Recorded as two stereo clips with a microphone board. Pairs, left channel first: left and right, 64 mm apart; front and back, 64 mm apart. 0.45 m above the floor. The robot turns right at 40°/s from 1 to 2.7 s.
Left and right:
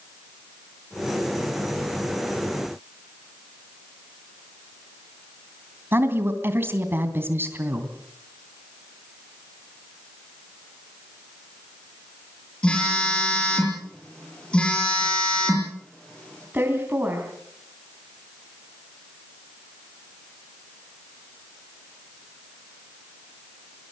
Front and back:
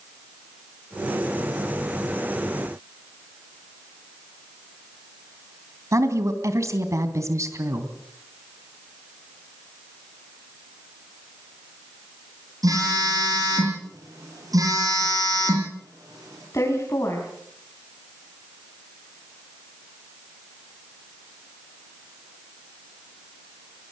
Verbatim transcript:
None of you will ever see a bad business through. thirty-four.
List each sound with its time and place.
5.9 s a woman speaking: 145° right, 3 m
12.6 s a phone buzzing: 160° left, 8.5 m
16.5 s a woman speaking: 30° right, 4 m